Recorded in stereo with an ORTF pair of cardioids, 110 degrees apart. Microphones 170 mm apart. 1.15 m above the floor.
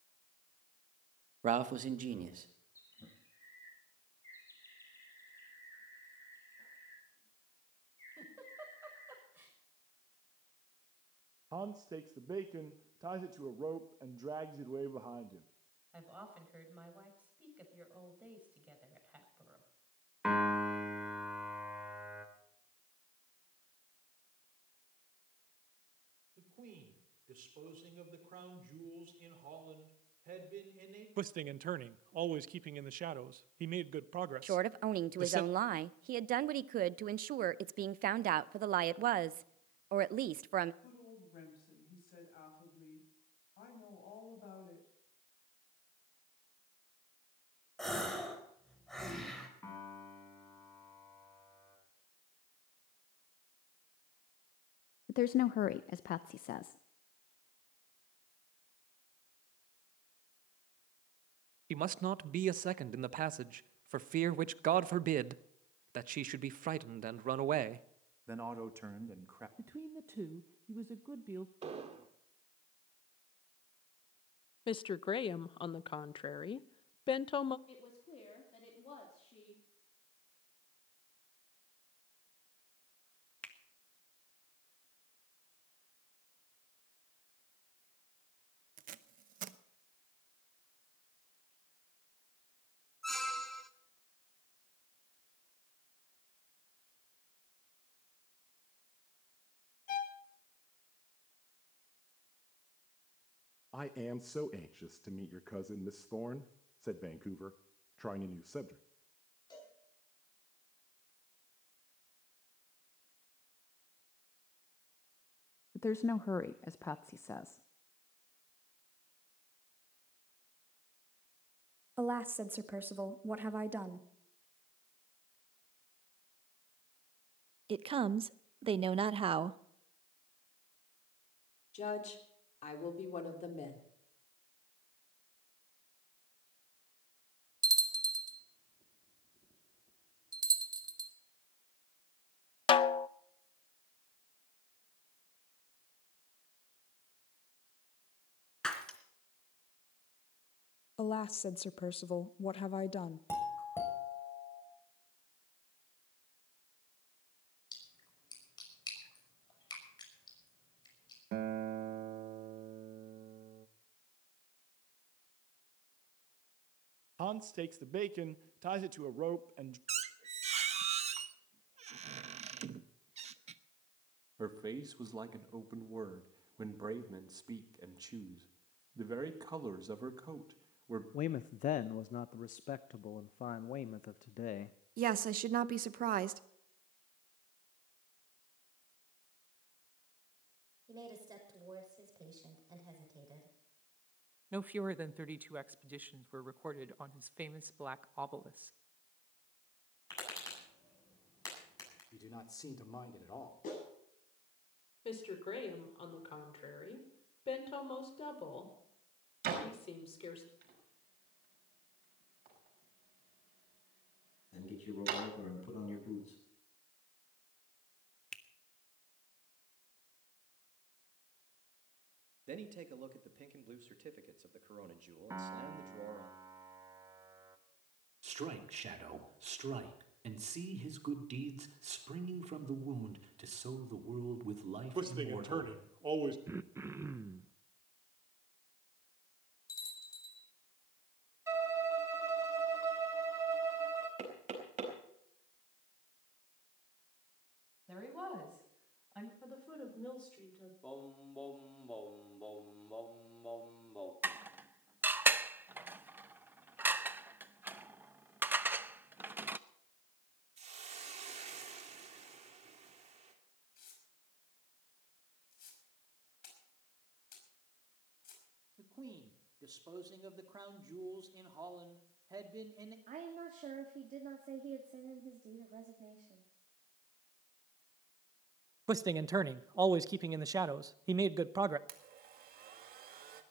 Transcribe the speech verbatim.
Ralph was ingenious. Hans takes the bacon, ties it to a rope, and drags it away behind him. I've often heard my wife speak of your old days together at Hatboro. The Queen, disposing of the crown jewels in Holland, had been innate. Twisting and turning, always keeping in the shadows. He made good progress. Short of owning to the his own lie, he had done what he could to ensure its being found out for the lie it was, or at least from... Good old Remsen, he said affably. I know all about it. But there's no hurry, as Patsy says. She must not be a second in the passage, for fear which God forbid, that she should be frightened and run away. Then Otto turned and crept. Between the two, he was a good deal... Mister Graham, on the contrary, bent almost... It was clear that it was she. I am so anxious to meet your cousin, Miss Thorne, said Vancouver, trying a new subject. But there's no hurry, as Patsy says. Alas, said Sir Percival, what have I done? It comes, they know not how. Judge, I will be one of the men. Alas, said Sir Percival, what have I done? Hans takes the bacon, ties it to a rope, and... Her face was like an open word when brave men speak and choose. The very colors of her coat were... Weymouth then was not the respectable and fine Weymouth of today. Yes, I should not be surprised. He made a step towards his patient and hesitated. No fewer than thirty-two expeditions were recorded on his famous black obelisk. You do not seem to mind it at all. Mister Graham, on the contrary, bent almost double. He seemed scarce... Then get your revolver and put on your boots. Then he'd take a look at the pink and blue certificates of the Corona jewel and slam the drawer on. Strike, Shadow, strike, and see his good deeds springing from the wound to sow the world with life. Twisting immortal. And turning, always... There he was. I'm for the foot of Mill Street of... Boom, boom, boom, boom, boom, boom, boom. The Queen, disposing of the crown jewels in Holland, had been in... I am not sure if he did not say he had sent in his deed of resignation. Twisting and turning, always keeping in the shadows. He made good progress.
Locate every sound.
1.4 s a man speaking: 45° right, 1.0 m; by 2.5 s 55° right, 2.5 m
2.8 s a bird: 15° left, 6.5 m
8.2 s a giggle: 10° right, 6 m
11.5 s a man speaking: 25° right, 1.0 m
15.9 s a woman speaking: 10° right, 5.5 m
20.2 s a piano: 5° right, 3.5 m
26.4 s a man speaking: 60° right, 5 m
31.2 s a man speaking: 55° right, 0.7 m
34.4 s a woman speaking: 60° right, 0.6 m
40.8 s a woman speaking: 65° left, 7 m
47.8 s a gasp: straight ahead, 4 m
49.6 s a piano: 15° left, 5 m
55.1 s a woman speaking: 60° left, 0.5 m
61.7 s a man speaking: 55° right, 0.7 m
68.3 s a man speaking: 15° right, 1.7 m
69.6 s a woman speaking: 15° right, 1.0 m
71.6 s an explosion: 40° right, 1.9 m
74.7 s a woman speaking: 30° left, 0.6 m
77.7 s a woman speaking: 40° left, 3 m
83.4 s a finger snap: 10° left, 1.6 m
88.8 s tape being pulled: 55° right, 0.8 m
93.0 s a squeak: straight ahead, 1.6 m
99.9 s a violin: 65° left, 0.9 m
103.7 s a man speaking: straight ahead, 0.8 m
109.5 s a cowbell: 25° left, 6 m
115.8 s a woman speaking: 15° left, 0.5 m
122.0 s a woman speaking: 10° right, 1.5 m
127.7 s a woman speaking: 35° right, 0.6 m
131.7 s a woman speaking: 45° left, 3.5 m
137.6 s a bell: 25° right, 1.9 m
142.7 s a snare drum: 30° left, 0.5 m
148.6 s breaking glass: 5° left, 3 m
151.0 s a woman speaking: 35° left, 0.7 m
153.3 s a doorbell: 15° left, 7 m
157.7 s a splash: 25° left, 6 m
161.3 s a guitar: 65° right, 0.7 m
167.2 s a man speaking: 55° right, 0.6 m
169.9 s a squeak: 40° right, 0.8 m
174.4 s a man speaking: 25° right, 1.9 m
181.1 s a man speaking: 50° left, 0.6 m
185.0 s a woman speaking: 60° right, 0.8 m
190.9 s a woman speaking: 25° right, 5 m
194.5 s a woman speaking: 10° right, 0.7 m
200.1 s tapping: 20° left, 8 m
202.1 s a man speaking: 20° left, 2.5 m
203.6 s a clap: 55° left, 9 m
205.1 s a woman speaking: 35° left, 4.5 m
209.4 s a door slam: 65° right, 5.5 m
214.5 s a man speaking: 45° left, 8.5 m
218.3 s a finger snap: 5° left, 1.4 m
222.5 s a man speaking: 50° right, 2 m
225.3 s a piano: 15° right, 1.8 m
228.2 s a man speaking: 45° right, 3 m
234.9 s a man speaking: 30° right, 2.5 m
236.5 s throat clearing: 15° right, 0.8 m
239.7 s a bell: 25° left, 7.5 m
241.5 s a violin: 15° right, 4 m
244.2 s knocking: 45° right, 4.5 m
247.9 s a woman speaking: straight ahead, 7.5 m
249.4 s a woman speaking: 10° left, 4.5 m
250.8 s singing: 5° left, 2.5 m
254.2 s dishes clattering: 10° right, 0.6 m
260.6 s a hiss: 40° right, 3 m
263.8 s tearing paper: 65° left, 5.5 m
268.8 s a man speaking: 25° right, 2.5 m
273.1 s a woman speaking: 50° right, 2.5 m
278.9 s a man speaking: 20° right, 0.8 m
281.9 s a blender: 65° right, 2 m